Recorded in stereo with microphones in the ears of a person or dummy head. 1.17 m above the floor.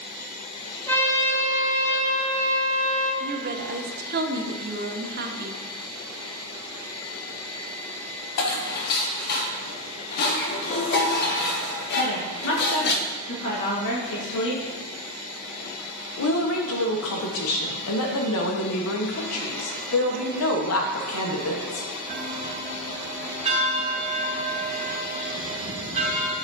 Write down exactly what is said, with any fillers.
Your red eyes tell me that you are unhappy. Better, much better, replied Oliver hastily. We'll arrange a little competition and let them know in the neighboring countries. There will be no lack of candidates.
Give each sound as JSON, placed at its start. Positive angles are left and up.
{"t": 0.9, "sound": "a trumpet", "side_deg": 15, "distance_m": 3.0}
{"t": 3.2, "sound": "a woman speaking", "side_deg": -50, "distance_m": 0.7}
{"t": 8.4, "sound": "dishes clattering", "side_deg": 55, "distance_m": 1.1}
{"t": 11.9, "sound": "a woman speaking", "side_deg": 60, "distance_m": 1.3}
{"t": 16.2, "sound": "a woman speaking", "side_deg": 80, "distance_m": 1.1}
{"t": 22.1, "sound": "a bell", "side_deg": -35, "distance_m": 1.2}